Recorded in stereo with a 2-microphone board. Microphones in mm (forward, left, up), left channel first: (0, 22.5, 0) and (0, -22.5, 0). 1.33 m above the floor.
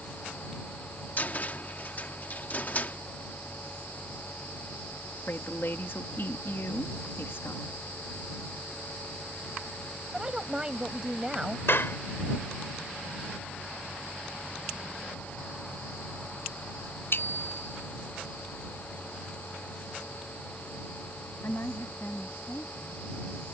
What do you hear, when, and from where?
1.2 s a cupboard door: 40° left (ahead or behind)
5.3 s a woman speaking: 55° left (ahead or behind)
10.1 s a woman speaking: 15° right (ahead or behind)
11.7 s a clap: 55° left (ahead or behind)
17.1 s a bicycle bell: 55° left (ahead or behind)
21.4 s a woman speaking: 65° left (ahead or behind)